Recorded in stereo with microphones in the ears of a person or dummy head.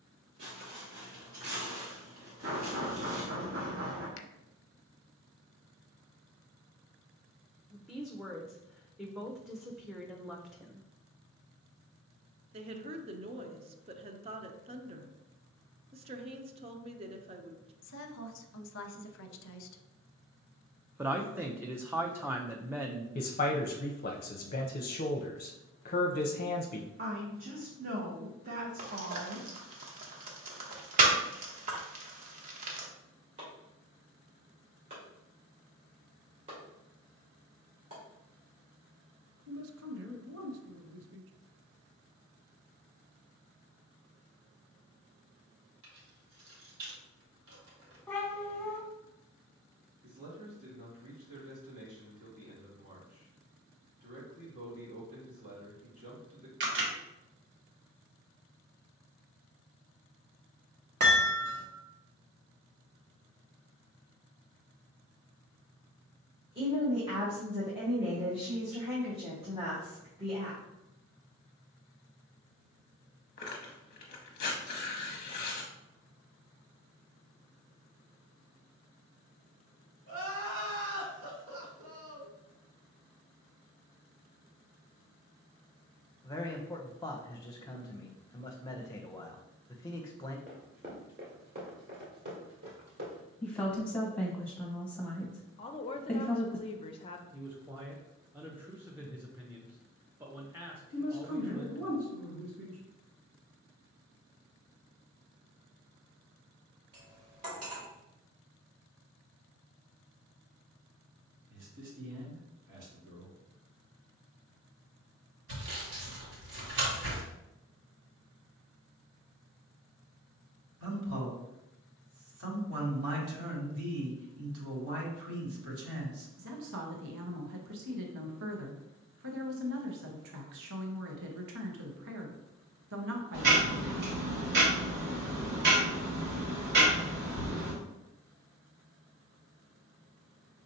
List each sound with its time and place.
0.4 s footsteps: 45° right (ahead or behind), 1.9 m
2.4 s knocking: 70° right (ahead or behind), 1.6 m
4.2 s a finger snap: 85° left, 0.5 m
7.7 s a woman speaking: centre (ahead or behind), 0.8 m
12.5 s a woman speaking: 35° right (ahead or behind), 0.7 m
17.8 s a woman speaking: 65° left (ahead or behind), 0.6 m
21.0 s a man speaking: 10° right (ahead or behind), 0.6 m
23.1 s a man speaking: 35° left (ahead or behind), 0.7 m
27.0 s a woman speaking: 45° right (ahead or behind), 1.1 m
28.8 s frying: 45° right (ahead or behind), 0.8 m
33.4 s chopping: 30° right (ahead or behind), 2.5 m
39.5 s a man speaking: 70° right (ahead or behind), 0.5 m
45.8 s keys jangling: 80° right, 1.8 m
48.1 s a cat meowing: 10° left (ahead or behind), 1.2 m
50.0 s a man speaking: 40° right (ahead or behind), 2.5 m
56.6 s a camera shutter: 70° right (ahead or behind), 1.1 m
61.0 s a chime: 40° right (ahead or behind), 1.0 m
66.5 s a woman speaking: 25° right (ahead or behind), 1.5 m
73.4 s tearing paper: 40° left (ahead or behind), 0.7 m
80.1 s crying: 70° right (ahead or behind), 1.3 m
86.2 s a man speaking: 15° left (ahead or behind), 0.8 m
90.5 s running footsteps: 5° right (ahead or behind), 1.3 m; by 93.2 s 65° right (ahead or behind), 3 m
93.4 s a woman speaking: 5° left (ahead or behind), 1.4 m
95.6 s a woman speaking: 30° left (ahead or behind), 0.5 m
97.3 s a man speaking: 10° right (ahead or behind), 1.0 m
100.9 s a man speaking: 75° right (ahead or behind), 1.3 m
106.9 s cutlery clinking: 45° right (ahead or behind), 1.2 m
111.5 s a man speaking: 70° right (ahead or behind), 1.7 m
115.5 s sawing: 55° right (ahead or behind), 2.0 m
120.8 s a man speaking: 80° right, 1.5 m
126.4 s a woman speaking: 75° right (ahead or behind), 0.6 m
133.3 s ticking: 55° right (ahead or behind), 1.2 m